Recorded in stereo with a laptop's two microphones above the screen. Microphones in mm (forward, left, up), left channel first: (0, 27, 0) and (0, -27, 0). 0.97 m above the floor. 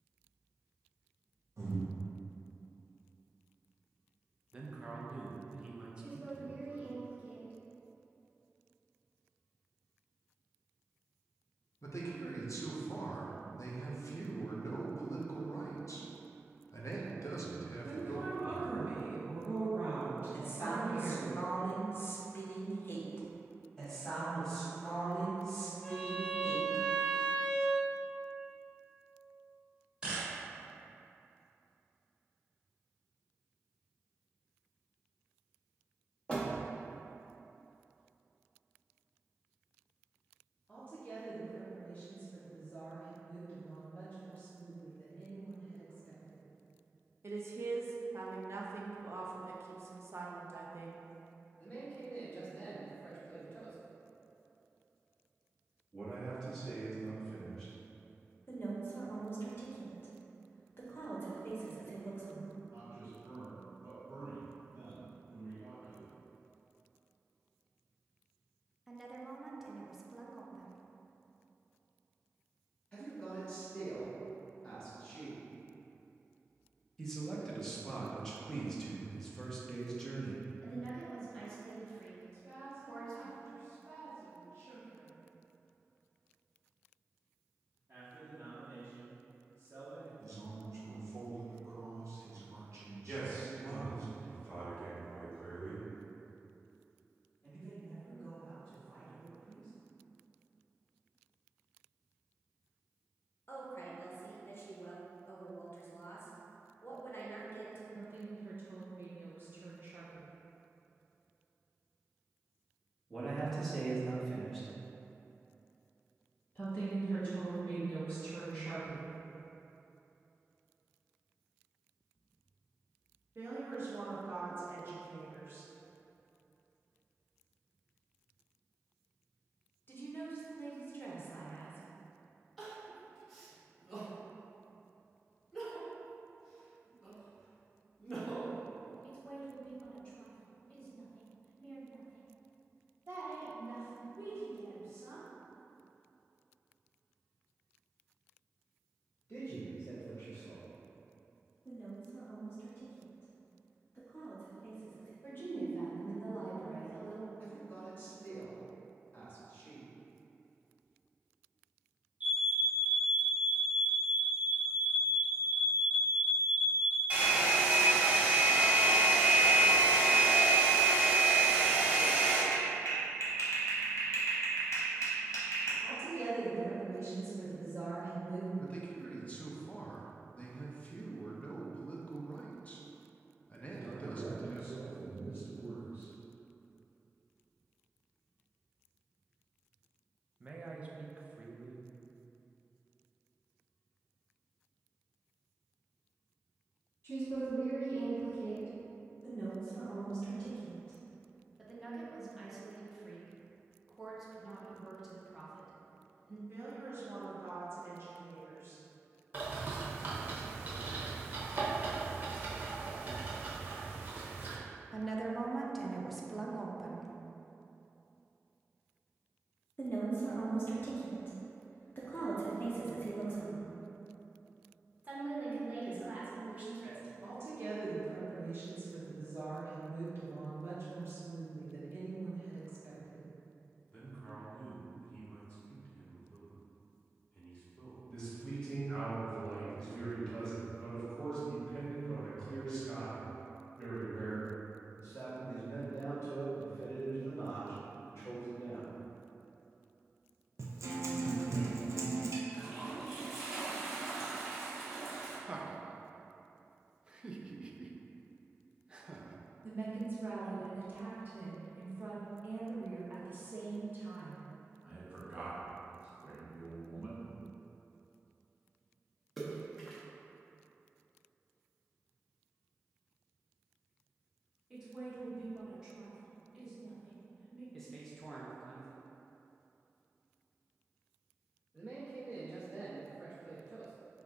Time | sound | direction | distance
1.6 | breathing | 70° right (ahead or behind) | 1.2 m
4.5 | a man speaking | 15° right (ahead or behind) | 0.7 m
6.0 | a woman speaking | 30° right (ahead or behind) | 0.8 m
11.8 | a man speaking | 75° left (ahead or behind) | 0.7 m
17.8 | a woman speaking | 40° right (ahead or behind) | 0.8 m
20.3 | a woman speaking | 45° left (ahead or behind) | 0.9 m
23.8 | a woman speaking | 5° left (ahead or behind) | 1.4 m
25.8 | a violin | 30° left (ahead or behind) | 1.8 m
30.0 | a camera shutter | 15° right (ahead or behind) | 1.1 m
36.3 | a door slam | 20° left (ahead or behind) | 0.9 m
40.7 | a woman speaking | 25° left (ahead or behind) | 0.8 m
47.2 | a woman speaking | 55° right (ahead or behind) | 0.6 m
51.6 | a man speaking | 25° left (ahead or behind) | 1.3 m
55.9 | a man speaking | 5° left (ahead or behind) | 1.6 m
58.5 | a woman speaking | 45° left (ahead or behind) | 1.1 m
62.7 | a man speaking | 50° right (ahead or behind) | 1.6 m
68.9 | a woman speaking | 5° right (ahead or behind) | 0.5 m
72.9 | a man speaking | 20° left (ahead or behind) | 1.6 m
77.0 | a man speaking | 10° left (ahead or behind) | 1.0 m
80.6 | a woman speaking | 15° left (ahead or behind) | 1.3 m
82.3 | a woman speaking | 50° right (ahead or behind) | 1.7 m
87.9 | a man speaking | 55° right (ahead or behind) | 1.2 m
90.2 | a man speaking | 70° right (ahead or behind) | 1.2 m
93.1 | a man speaking | 25° left (ahead or behind) | 1.9 m
97.4 | a man speaking | 15° left (ahead or behind) | 1.7 m
103.5 | a woman speaking | 50° left (ahead or behind) | 0.7 m
108.0 | a woman speaking | 40° right (ahead or behind) | 0.5 m
113.1 | a man speaking | 5° left (ahead or behind) | 1.3 m
116.5 | a woman speaking | 35° left (ahead or behind) | 1.0 m
123.3 | a woman speaking | 45° right (ahead or behind) | 0.9 m
129.9 | a woman speaking | 45° left (ahead or behind) | 0.7 m
132.6 | crying | 5° left (ahead or behind) | 1.4 m
139.0 | a woman speaking | 25° left (ahead or behind) | 1.9 m
143.1 | a woman speaking | 60° right (ahead or behind) | 1.0 m
149.3 | a man speaking | 55° left (ahead or behind) | 0.9 m
151.7 | a woman speaking | 45° left (ahead or behind) | 1.8 m
155.2 | a woman speaking | 45° left (ahead or behind) | 1.0 m
157.4 | a man speaking | 35° left (ahead or behind) | 1.5 m
162.2 | a fire alarm | 25° right (ahead or behind) | 1.6 m
167.1 | a hair dryer | 25° right (ahead or behind) | 1.6 m
172.5 | a clap | 65° left (ahead or behind) | 1.0 m
175.8 | a woman speaking | 70° right (ahead or behind) | 1.3 m
178.6 | a man speaking | 25° left (ahead or behind) | 0.6 m
183.7 | a man speaking | 35° right (ahead or behind) | 0.7 m
190.4 | a man speaking | 25° right (ahead or behind) | 0.6 m
197.0 | a woman speaking | 45° left (ahead or behind) | 1.7 m
199.2 | a woman speaking | 20° left (ahead or behind) | 0.9 m
201.6 | a woman speaking | 5° right (ahead or behind) | 0.9 m
206.5 | a woman speaking | 50° right (ahead or behind) | 1.0 m
209.3 | a bird | 35° right (ahead or behind) | 0.7 m
214.9 | a woman speaking | centre (ahead or behind) | 0.6 m
219.8 | a woman speaking | 40° left (ahead or behind) | 0.5 m
225.0 | a woman speaking | 30° right (ahead or behind) | 1.3 m
227.2 | a woman speaking | 50° right (ahead or behind) | 1.1 m
233.9 | a man speaking | 25° left (ahead or behind) | 1.7 m
238.1 | a man speaking | 15° left (ahead or behind) | 1.2 m
245.0 | a man speaking | 60° left (ahead or behind) | 0.8 m
250.6 | a guitar | 65° right (ahead or behind) | 0.5 m
252.5 | a toilet flushing | centre (ahead or behind) | 1.8 m
255.5 | laughter | 20° right (ahead or behind) | 0.5 m
259.6 | a woman speaking | 35° right (ahead or behind) | 0.8 m
264.8 | a man speaking | 25° right (ahead or behind) | 0.9 m
269.4 | a splash | centre (ahead or behind) | 0.6 m
274.7 | a woman speaking | 10° right (ahead or behind) | 1.0 m
277.7 | a man speaking | 5° left (ahead or behind) | 0.5 m
281.7 | a man speaking | 20° right (ahead or behind) | 0.7 m